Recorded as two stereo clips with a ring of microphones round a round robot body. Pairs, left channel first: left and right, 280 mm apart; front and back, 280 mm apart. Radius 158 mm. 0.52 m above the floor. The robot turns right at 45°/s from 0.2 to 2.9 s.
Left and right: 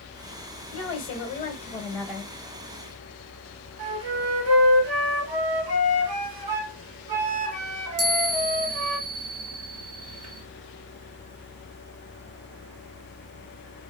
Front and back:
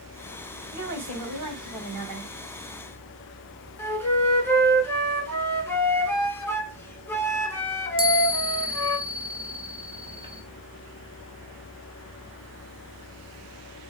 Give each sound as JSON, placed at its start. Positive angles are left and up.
{"t": 0.7, "sound": "a woman speaking", "azimuth_deg": 120, "distance_m": 3.0}
{"t": 3.8, "sound": "a flute", "azimuth_deg": -80, "distance_m": 2.5}
{"t": 8.0, "sound": "a chime", "azimuth_deg": -110, "distance_m": 1.9}